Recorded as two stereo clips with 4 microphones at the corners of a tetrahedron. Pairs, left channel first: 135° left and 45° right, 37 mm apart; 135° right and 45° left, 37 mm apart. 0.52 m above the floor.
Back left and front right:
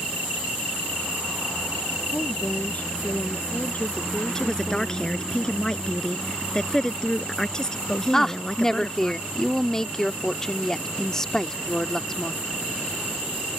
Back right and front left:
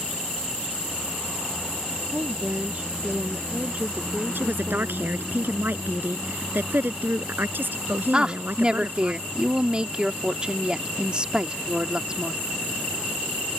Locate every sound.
2.1 s a woman speaking: 90° left; by 5.3 s 95° left
4.3 s a woman speaking: 65° left
8.1 s a woman speaking: 75° left